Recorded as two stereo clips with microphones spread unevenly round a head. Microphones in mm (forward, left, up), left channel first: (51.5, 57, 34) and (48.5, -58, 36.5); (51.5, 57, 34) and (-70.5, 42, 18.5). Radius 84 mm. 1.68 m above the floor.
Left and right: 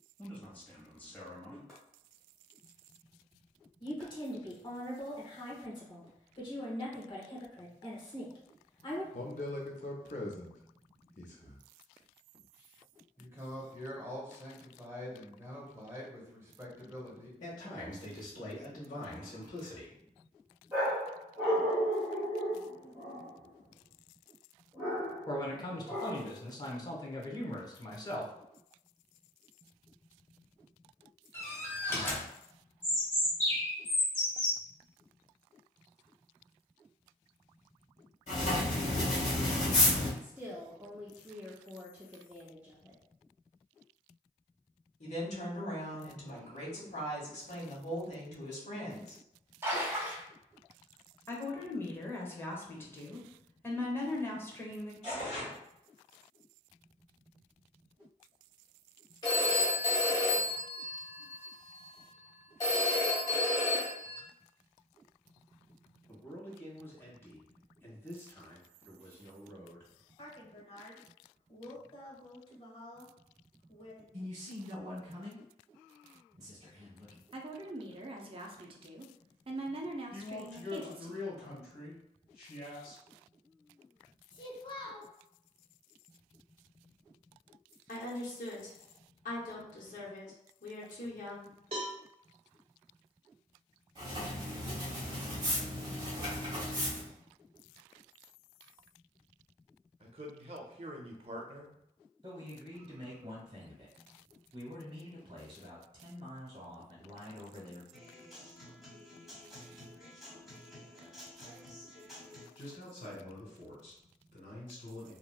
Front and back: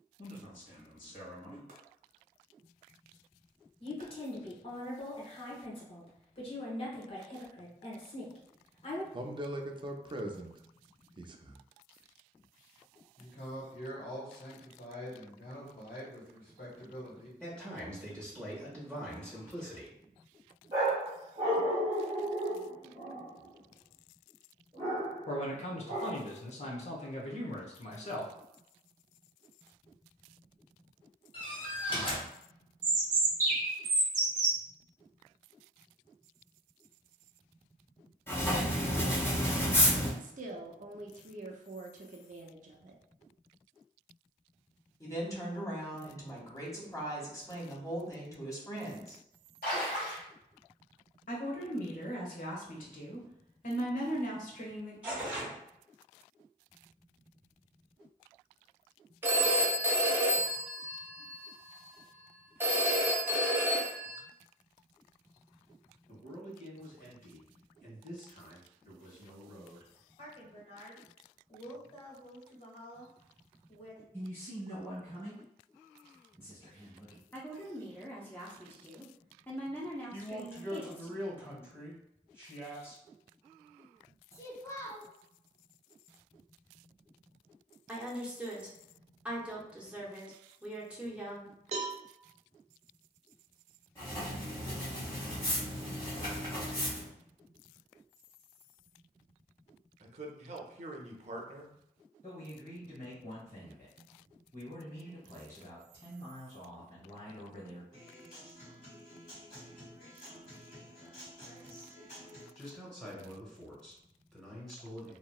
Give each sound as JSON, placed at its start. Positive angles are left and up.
{"t": 0.2, "sound": "a man speaking", "azimuth_deg": 15, "distance_m": 1.8}
{"t": 1.7, "sound": "chopping", "azimuth_deg": 175, "distance_m": 1.0}
{"t": 3.8, "sound": "a woman speaking", "azimuth_deg": 40, "distance_m": 1.2}
{"t": 9.1, "sound": "a man speaking", "azimuth_deg": 135, "distance_m": 0.5}
{"t": 13.2, "sound": "a man speaking", "azimuth_deg": -25, "distance_m": 1.4}
{"t": 17.4, "sound": "a man speaking", "azimuth_deg": 90, "distance_m": 1.4}
{"t": 20.7, "sound": "a dog barking", "azimuth_deg": -130, "distance_m": 1.1}
{"t": 25.3, "sound": "a man speaking", "azimuth_deg": 30, "distance_m": 0.9}
{"t": 31.3, "sound": "a door slam", "azimuth_deg": 25, "distance_m": 0.7}
{"t": 32.8, "sound": "a bird", "azimuth_deg": 165, "distance_m": 0.9}
{"t": 38.3, "sound": "writing", "azimuth_deg": 75, "distance_m": 1.9}
{"t": 40.2, "sound": "a woman speaking", "azimuth_deg": -170, "distance_m": 0.5}
{"t": 45.0, "sound": "a woman speaking", "azimuth_deg": 70, "distance_m": 1.5}
{"t": 49.6, "sound": "a splash", "azimuth_deg": -20, "distance_m": 1.2}
{"t": 51.3, "sound": "a woman speaking", "azimuth_deg": 20, "distance_m": 1.1}
{"t": 55.0, "sound": "tearing paper", "azimuth_deg": 105, "distance_m": 1.2}
{"t": 59.2, "sound": "a phone ringing", "azimuth_deg": 115, "distance_m": 0.6}
{"t": 66.1, "sound": "a man speaking", "azimuth_deg": 20, "distance_m": 1.5}
{"t": 70.2, "sound": "a woman speaking", "azimuth_deg": 45, "distance_m": 1.2}
{"t": 74.1, "sound": "a man speaking", "azimuth_deg": -70, "distance_m": 1.1}
{"t": 77.3, "sound": "a woman speaking", "azimuth_deg": -65, "distance_m": 0.5}
{"t": 80.1, "sound": "a man speaking", "azimuth_deg": 80, "distance_m": 1.8}
{"t": 84.3, "sound": "a child speaking", "azimuth_deg": 55, "distance_m": 0.6}
{"t": 87.9, "sound": "a woman speaking", "azimuth_deg": 105, "distance_m": 1.0}
{"t": 91.7, "sound": "a cowbell", "azimuth_deg": -130, "distance_m": 0.6}
{"t": 94.0, "sound": "writing", "azimuth_deg": -55, "distance_m": 1.3}
{"t": 100.0, "sound": "a man speaking", "azimuth_deg": -135, "distance_m": 0.5}
{"t": 102.2, "sound": "a man speaking", "azimuth_deg": -50, "distance_m": 1.4}
{"t": 107.9, "sound": "a guitar", "azimuth_deg": 0, "distance_m": 1.8}
{"t": 112.6, "sound": "a man speaking", "azimuth_deg": 90, "distance_m": 2.0}